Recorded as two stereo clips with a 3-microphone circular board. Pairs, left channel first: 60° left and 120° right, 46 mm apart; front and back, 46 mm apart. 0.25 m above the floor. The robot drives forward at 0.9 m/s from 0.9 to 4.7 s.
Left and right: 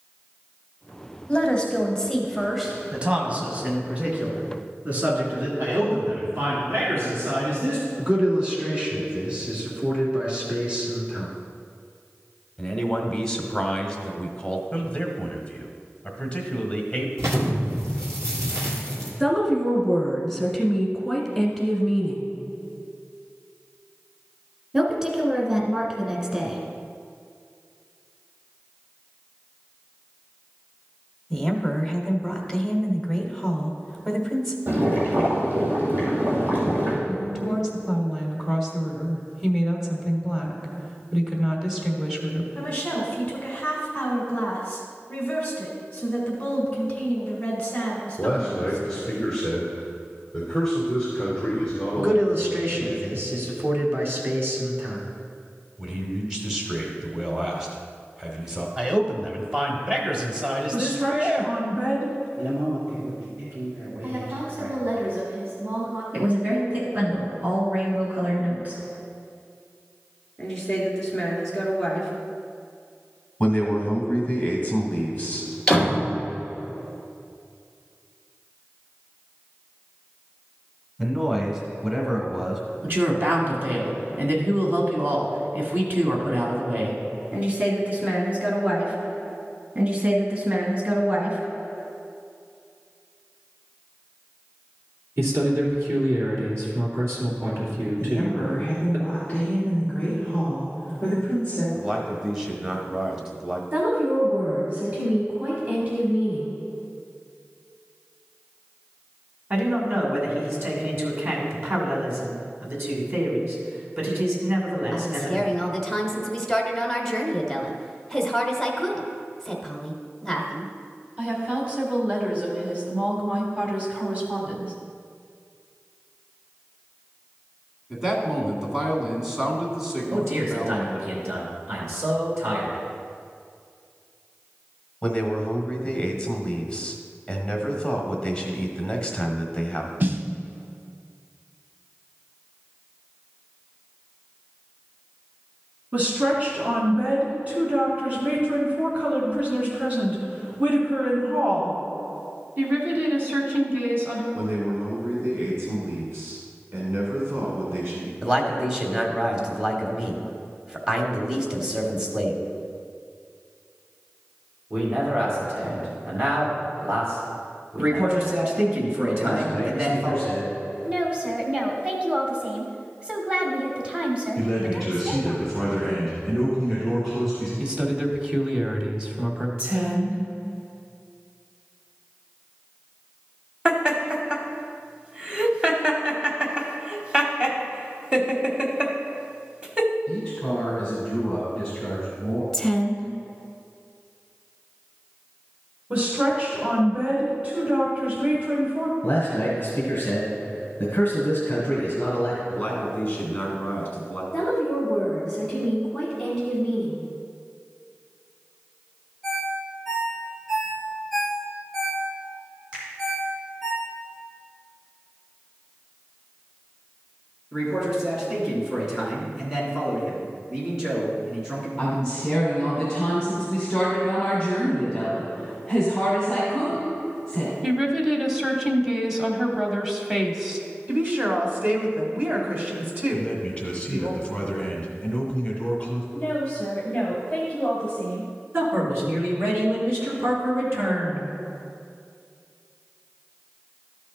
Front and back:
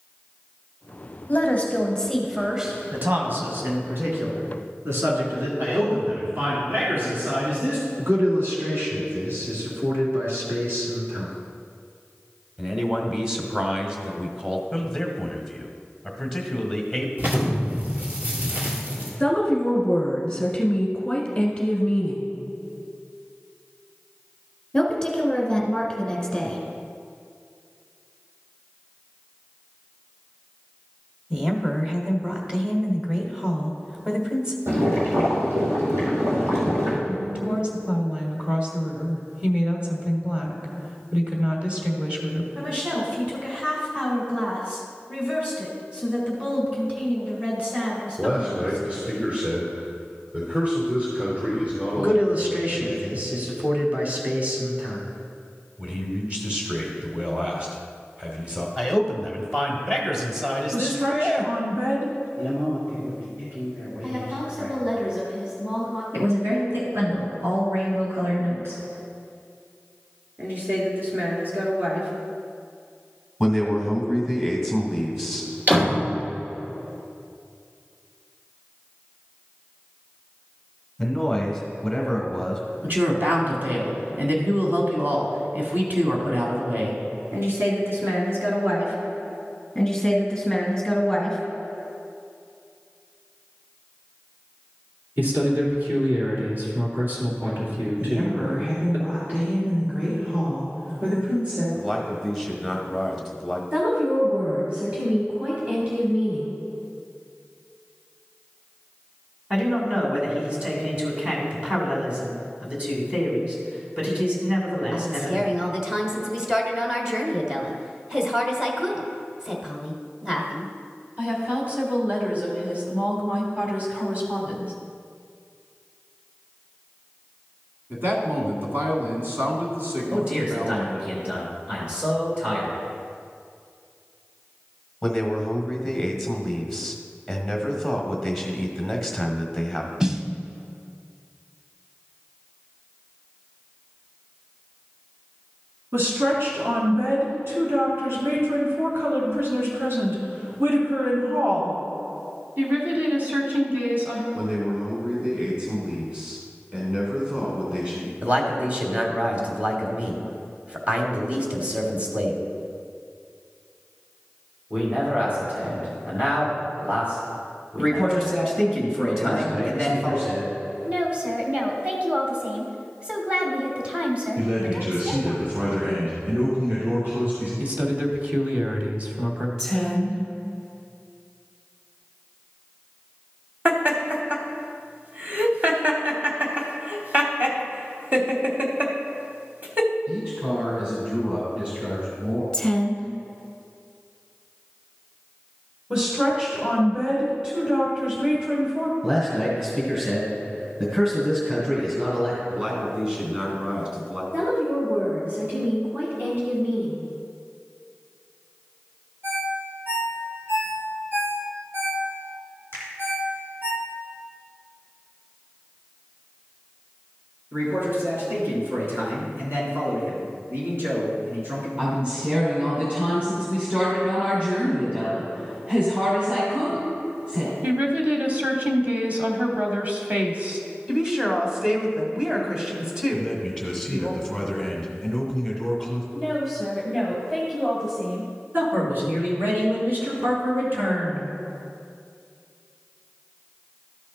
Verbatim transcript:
Let us go and see first. The Thomases in particular. The subject of it. I hope that we find beggars inside. Is this? A good illustration of this is afforded by space and time. Can anyone be surprised that we call from their point of view, are particularly able? Some of your words are to me quite empty of meaning. No particular event marked the next day. The Emperor had been brought to him in the great hall where the prince... Towards the farmland across the river, he made out something black, but he could not distinguish whether... From a shelf he took a half-hour glass, reversed it so that the bulb containing the red sand was... Last night the speaker said, the curse of this country is not... A good illustration of this is afforded by space and time. When he reached the strait, the whale asked, have you thought... I opened them and find beggars inside. Is this fresh on bread? In a moment people will be picking their way. I have found several letters of his long on... It was a very thick bundle, all rainbow-colored notes. And you say that this man has got a wife? When they were hungry, they ate some leaves. The noise, whatever it was... But you are bound to fail, and then who will help you all if we too are put out of the way? And you say that this man has got a wife? And you say that this man has got a wife? He studied their peculiarities from a personal point of view, too. The Emperor had been brought to him in the great hall, where the prince said, the light of these should not rise to the light. Some of your words are to me quite empty of meaning. I do not know whether he has taken into account the parallelism of the two theories, but it is nevertheless... I was hearing all the time since we started on our journey, Adela. As hard as I could, said Polly, laughing. I have found several letters of his among my father's correspondence. At that moment, the violin sounded the signal... Oh dear, said Diana when he had done. I am so tired. When they were hungry, they ate some leaves, and never thought what they should eat the next time that they happened. Was stretched on bed, two doctors, matron, four colored prisoners present, Whitaker and Hall. He riveted a searching gaze on her. When they were hungry, they ate some leaves, and never thought what they should eat. The like of thee should not rise to the like of me, for I am the least of servant slave. We never ascertained, and now, alas, the reporter sat thinking for a time, and then followed. No, sir, no, thank you all the same. So glad we had the time, sir. He led me to a seat at the farther end, and opening a door close beside... He studied their peculiarities from a per... Ten. Each car as it drew up discharged more. Ten. Was stretched on bed, two doctors, matron, four... Last night, the speaker said, the curse of this country is not elected. The light of these should not rise to the light. Some of your words are to me quite empty of meaning. The reporter sat thinking for a time, and then followed him, leaving Joe in a drunken... I've been staring all the time since we started on our journey, Adela, as hard as I could, said... He riveted a searching gaze on her brother's face. To be sure, I'll stay with them. We are Christians, too. He led me to a seat at the farther end, and opening a door close... No, sir, no. Thank you all the same. Supper was nearly ready when Mister Parker returned.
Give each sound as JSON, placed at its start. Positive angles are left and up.
{"t": 1.3, "sound": "a woman speaking", "azimuth_deg": 5, "distance_m": 1.4}
{"t": 2.9, "sound": "a man speaking", "azimuth_deg": -170, "distance_m": 1.3}
{"t": 5.6, "sound": "a man speaking", "azimuth_deg": -140, "distance_m": 2.5}
{"t": 8.0, "sound": "a man speaking", "azimuth_deg": 170, "distance_m": 2.5}
{"t": 12.6, "sound": "a man speaking", "azimuth_deg": 130, "distance_m": 1.0}
{"t": 14.7, "sound": "a man speaking", "azimuth_deg": 110, "distance_m": 1.6}
{"t": 17.2, "sound": "an explosion", "azimuth_deg": -125, "distance_m": 1.8}
{"t": 19.2, "sound": "a woman speaking", "azimuth_deg": -30, "distance_m": 1.1}
{"t": 24.7, "sound": "a woman speaking", "azimuth_deg": -65, "distance_m": 1.5}
{"t": 31.3, "sound": "a woman speaking", "azimuth_deg": 140, "distance_m": 1.1}
{"t": 34.7, "sound": "boiling", "azimuth_deg": -165, "distance_m": 2.5}
{"t": 37.1, "sound": "a woman speaking", "azimuth_deg": 170, "distance_m": 1.3}
{"t": 42.5, "sound": "a woman speaking", "azimuth_deg": 125, "distance_m": 2.0}
{"t": 48.2, "sound": "a man speaking", "azimuth_deg": 135, "distance_m": 3.0}
{"t": 52.0, "sound": "a man speaking", "azimuth_deg": -130, "distance_m": 1.7}
{"t": 55.8, "sound": "a man speaking", "azimuth_deg": -175, "distance_m": 1.6}
{"t": 58.8, "sound": "a man speaking", "azimuth_deg": -110, "distance_m": 1.2}
{"t": 60.7, "sound": "a woman speaking", "azimuth_deg": 175, "distance_m": 2.5}
{"t": 62.4, "sound": "a man speaking", "azimuth_deg": -140, "distance_m": 2.5}
{"t": 64.0, "sound": "a woman speaking", "azimuth_deg": -115, "distance_m": 1.6}
{"t": 66.1, "sound": "a woman speaking", "azimuth_deg": -175, "distance_m": 3.0}
{"t": 70.4, "sound": "a woman speaking", "azimuth_deg": 140, "distance_m": 3.0}
{"t": 73.4, "sound": "a man speaking", "azimuth_deg": 100, "distance_m": 2.0}
{"t": 75.7, "sound": "a door slam", "azimuth_deg": 135, "distance_m": 3.0}
{"t": 81.0, "sound": "a man speaking", "azimuth_deg": -60, "distance_m": 1.3}
{"t": 82.8, "sound": "a woman speaking", "azimuth_deg": -145, "distance_m": 1.8}
{"t": 87.3, "sound": "a woman speaking", "azimuth_deg": -175, "distance_m": 2.5}
{"t": 89.8, "sound": "a woman speaking", "azimuth_deg": -85, "distance_m": 2.0}
{"t": 95.2, "sound": "a man speaking", "azimuth_deg": -130, "distance_m": 3.0}
{"t": 98.0, "sound": "a woman speaking", "azimuth_deg": 130, "distance_m": 3.0}
{"t": 101.8, "sound": "a man speaking", "azimuth_deg": -95, "distance_m": 1.2}
{"t": 103.7, "sound": "a woman speaking", "azimuth_deg": -130, "distance_m": 1.8}
{"t": 109.5, "sound": "a man speaking", "azimuth_deg": -115, "distance_m": 2.5}
{"t": 114.9, "sound": "a woman speaking", "azimuth_deg": 140, "distance_m": 1.2}
{"t": 121.2, "sound": "a woman speaking", "azimuth_deg": -155, "distance_m": 1.8}
{"t": 127.9, "sound": "a man speaking", "azimuth_deg": 160, "distance_m": 1.8}
{"t": 130.1, "sound": "a man speaking", "azimuth_deg": -115, "distance_m": 2.5}
{"t": 135.0, "sound": "a man speaking", "azimuth_deg": 105, "distance_m": 1.3}
{"t": 140.0, "sound": "a snare drum", "azimuth_deg": -100, "distance_m": 0.6}
{"t": 145.9, "sound": "a woman speaking", "azimuth_deg": -175, "distance_m": 3.0}
{"t": 152.6, "sound": "a woman speaking", "azimuth_deg": -145, "distance_m": 2.0}
{"t": 154.3, "sound": "a man speaking", "azimuth_deg": -110, "distance_m": 2.0}
{"t": 158.2, "sound": "a man speaking", "azimuth_deg": 180, "distance_m": 1.3}
{"t": 164.7, "sound": "a man speaking", "azimuth_deg": -130, "distance_m": 2.5}
{"t": 167.8, "sound": "a man speaking", "azimuth_deg": -95, "distance_m": 2.0}
{"t": 169.2, "sound": "a man speaking", "azimuth_deg": 135, "distance_m": 1.8}
{"t": 170.8, "sound": "a woman speaking", "azimuth_deg": -150, "distance_m": 1.4}
{"t": 174.4, "sound": "a man speaking", "azimuth_deg": 150, "distance_m": 2.5}
{"t": 177.6, "sound": "a man speaking", "azimuth_deg": -170, "distance_m": 1.1}
{"t": 179.6, "sound": "a woman speaking", "azimuth_deg": -95, "distance_m": 1.8}
{"t": 183.7, "sound": "laughter", "azimuth_deg": -175, "distance_m": 1.3}
{"t": 190.1, "sound": "a man speaking", "azimuth_deg": 135, "distance_m": 2.0}
{"t": 192.5, "sound": "a woman speaking", "azimuth_deg": -5, "distance_m": 1.0}
{"t": 195.9, "sound": "a woman speaking", "azimuth_deg": -120, "distance_m": 1.4}
{"t": 199.0, "sound": "a man speaking", "azimuth_deg": 105, "distance_m": 2.0}
{"t": 202.5, "sound": "a man speaking", "azimuth_deg": 115, "distance_m": 2.0}
{"t": 204.3, "sound": "a woman speaking", "azimuth_deg": 150, "distance_m": 2.0}
{"t": 209.2, "sound": "a ringtone", "azimuth_deg": 150, "distance_m": 3.5}
{"t": 212.7, "sound": "a finger snap", "azimuth_deg": 175, "distance_m": 3.0}
{"t": 217.5, "sound": "a man speaking", "azimuth_deg": 165, "distance_m": 3.5}
{"t": 221.8, "sound": "a woman speaking", "azimuth_deg": 135, "distance_m": 2.5}
{"t": 227.6, "sound": "a woman speaking", "azimuth_deg": 165, "distance_m": 1.1}
{"t": 230.9, "sound": "a woman speaking", "azimuth_deg": -105, "distance_m": 1.4}
{"t": 233.1, "sound": "a man speaking", "azimuth_deg": 95, "distance_m": 1.7}
{"t": 236.1, "sound": "a woman speaking", "azimuth_deg": 105, "distance_m": 1.4}
{"t": 238.5, "sound": "a man speaking", "azimuth_deg": -145, "distance_m": 3.5}